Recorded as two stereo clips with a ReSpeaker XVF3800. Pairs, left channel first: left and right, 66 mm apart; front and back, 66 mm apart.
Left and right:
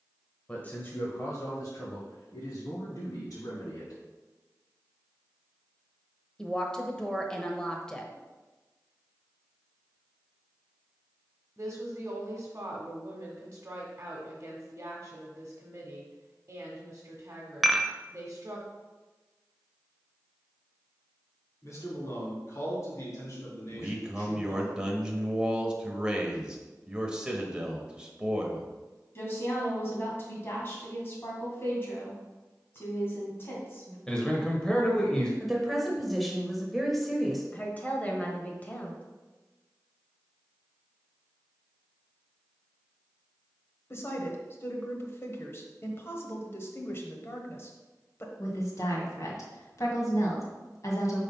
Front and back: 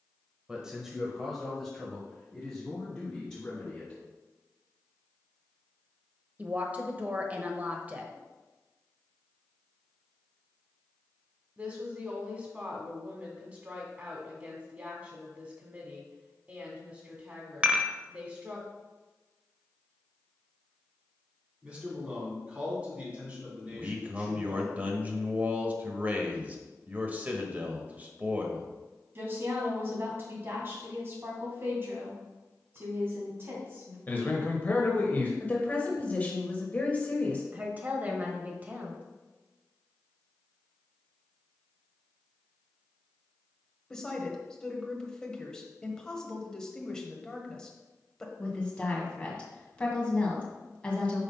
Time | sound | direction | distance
0.5 | a man speaking | 125° left | 0.9 m
6.4 | a woman speaking | 155° left | 0.9 m
11.6 | a woman speaking | 130° right | 1.2 m
17.6 | dishes clattering | straight behind | 0.5 m
21.6 | a man speaking | 115° left | 3 m
23.7 | a man speaking | 155° right | 1.1 m
29.1 | a woman speaking | 135° left | 2.5 m
34.1 | a man speaking | 25° left | 1.0 m
35.4 | a woman speaking | straight ahead | 1.3 m
37.5 | a woman speaking | 135° left | 1.2 m
43.9 | a woman speaking | 75° left | 1.1 m
48.4 | a woman speaking | 70° left | 2 m